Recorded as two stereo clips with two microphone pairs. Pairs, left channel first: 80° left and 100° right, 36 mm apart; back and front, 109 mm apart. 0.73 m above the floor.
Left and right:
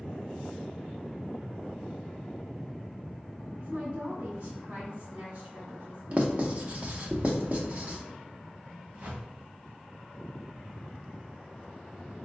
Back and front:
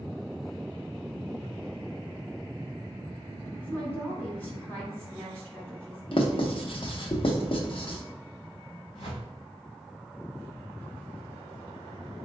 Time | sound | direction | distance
3.6 | a woman speaking | 105° right | 1.8 m
6.1 | writing | 145° right | 0.6 m
8.9 | a whoosh | 145° right | 1.4 m